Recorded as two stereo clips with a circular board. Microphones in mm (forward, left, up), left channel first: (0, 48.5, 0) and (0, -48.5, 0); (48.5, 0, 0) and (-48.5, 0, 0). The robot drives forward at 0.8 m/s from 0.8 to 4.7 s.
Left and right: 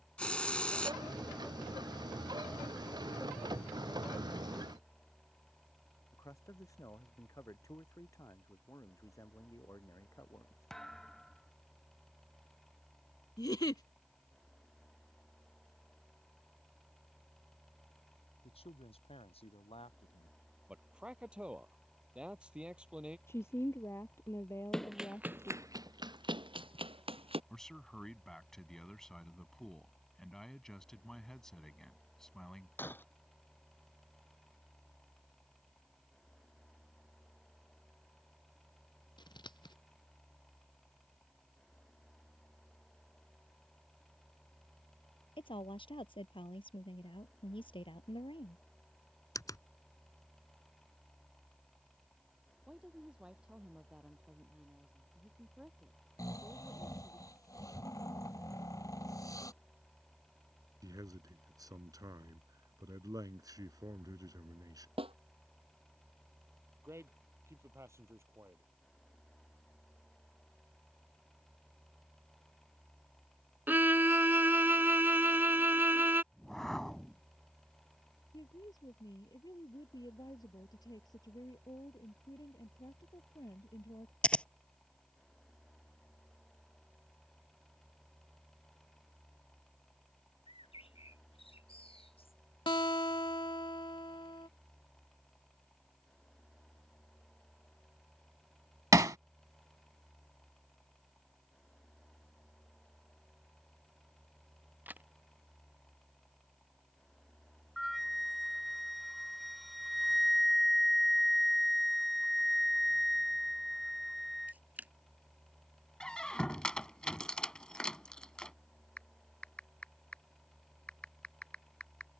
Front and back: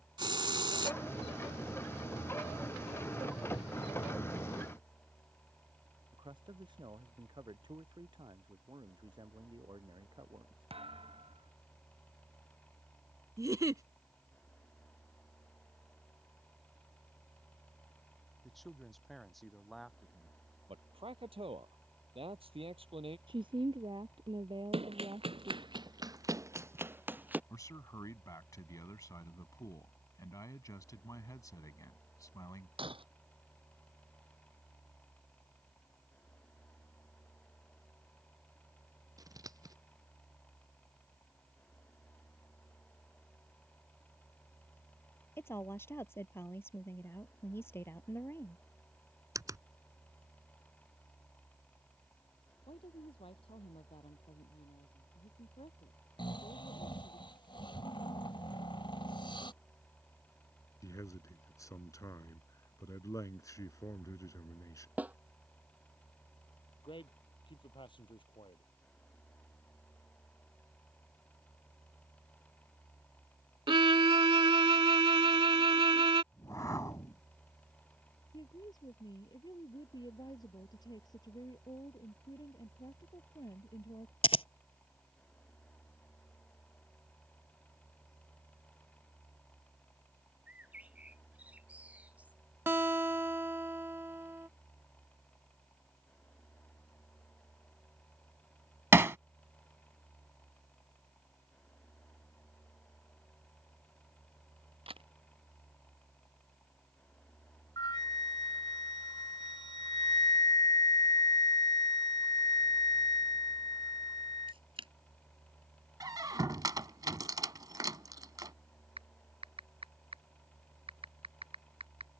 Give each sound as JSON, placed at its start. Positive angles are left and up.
{"t": 0.2, "sound": "a hiss", "azimuth_deg": 165}
{"t": 6.1, "sound": "a man speaking", "azimuth_deg": 145}
{"t": 10.7, "sound": "a thud", "azimuth_deg": 175}
{"t": 13.4, "sound": "a giggle", "azimuth_deg": 130}
{"t": 18.4, "sound": "a man speaking", "azimuth_deg": 90}
{"t": 20.7, "sound": "a man speaking", "azimuth_deg": -170}
{"t": 23.3, "sound": "a woman speaking", "azimuth_deg": 155}
{"t": 24.7, "sound": "running footsteps", "azimuth_deg": 175}
{"t": 27.5, "sound": "a man speaking", "azimuth_deg": 10}
{"t": 32.8, "sound": "breaking glass", "azimuth_deg": 160}
{"t": 39.2, "sound": "scissors", "azimuth_deg": 130}
{"t": 45.4, "sound": "a woman speaking", "azimuth_deg": 65}
{"t": 49.4, "sound": "a finger snap", "azimuth_deg": 135}
{"t": 52.7, "sound": "a woman speaking", "azimuth_deg": -10}
{"t": 56.2, "sound": "snoring", "azimuth_deg": 35}
{"t": 60.8, "sound": "a man speaking", "azimuth_deg": -50}
{"t": 65.0, "sound": "a snare drum", "azimuth_deg": -105}
{"t": 66.8, "sound": "a man speaking", "azimuth_deg": -30}
{"t": 73.7, "sound": "a violin", "azimuth_deg": -160}
{"t": 76.3, "sound": "a whoosh", "azimuth_deg": 5}
{"t": 78.3, "sound": "a woman speaking", "azimuth_deg": 45}
{"t": 84.2, "sound": "scissors", "azimuth_deg": 10}
{"t": 90.5, "sound": "a bird", "azimuth_deg": 105}
{"t": 92.7, "sound": "a guitar", "azimuth_deg": 115}
{"t": 98.9, "sound": "hammering", "azimuth_deg": -130}
{"t": 104.9, "sound": "a camera shutter", "azimuth_deg": -165}
{"t": 107.8, "sound": "a flute", "azimuth_deg": 0}
{"t": 114.5, "sound": "a camera shutter", "azimuth_deg": -165}
{"t": 116.0, "sound": "a squeak", "azimuth_deg": 165}
{"t": 119.0, "sound": "typing on a keyboard", "azimuth_deg": 170}